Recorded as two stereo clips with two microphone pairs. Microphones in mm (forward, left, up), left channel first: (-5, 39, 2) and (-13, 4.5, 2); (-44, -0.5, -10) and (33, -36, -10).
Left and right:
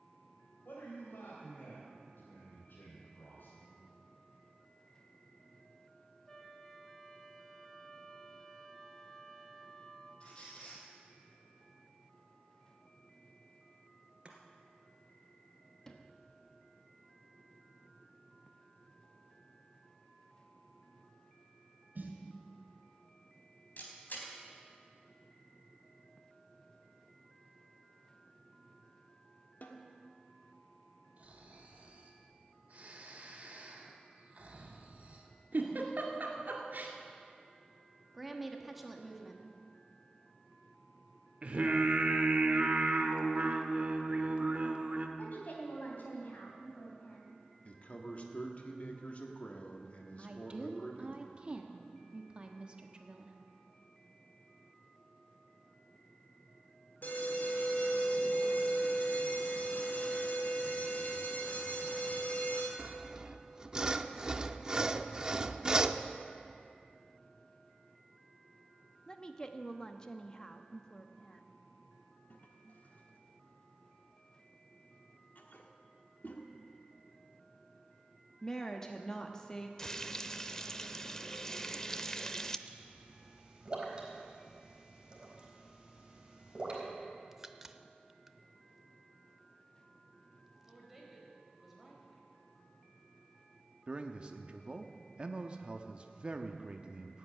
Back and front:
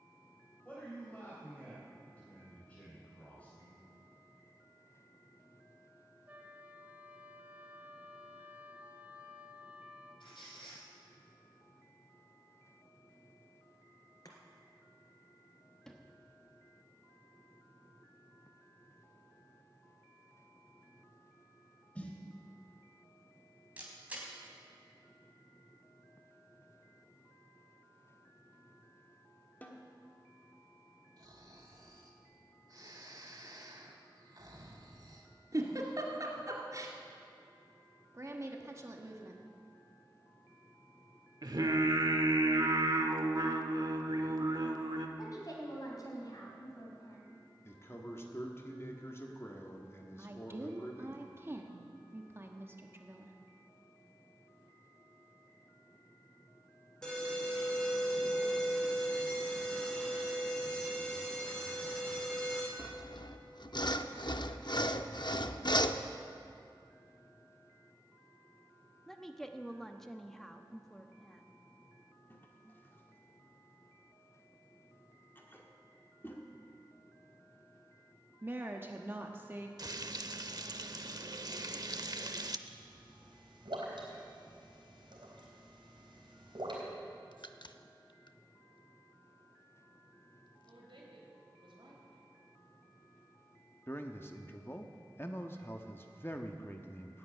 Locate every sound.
0.7 s a man speaking: 80° left, 3.5 m
6.3 s a flute: 20° left, 1.1 m
10.2 s a squeak: 135° left, 4.5 m
14.2 s chopping: 160° right, 2.5 m
15.8 s a sliding door: 85° left, 1.0 m
21.9 s a snare drum: 130° right, 2.5 m
23.8 s a camera shutter: 50° left, 3 m
29.6 s a snare drum: 90° left, 1.4 m
31.2 s snoring: 60° right, 1.9 m
35.5 s a giggle: 70° right, 2 m
38.1 s a woman speaking: 15° right, 1.2 m
41.4 s singing: 55° right, 1.2 m
45.2 s a woman speaking: 115° left, 3.5 m
47.6 s a man speaking: 110° left, 1.3 m
50.2 s a woman speaking: 65° right, 1.3 m
57.0 s an alarm: 75° left, 2.5 m
62.8 s sawing: 170° right, 0.5 m
69.1 s a woman speaking: 75° left, 0.8 m
72.3 s a toilet flushing: 95° left, 1.4 m
78.4 s a woman speaking: 20° left, 0.8 m
79.8 s frying: 10° left, 0.5 m
82.7 s a pop: 40° right, 3.5 m
87.3 s a crack: straight behind, 0.6 m
90.7 s a woman speaking: 20° right, 3.5 m
93.9 s a man speaking: 150° right, 0.8 m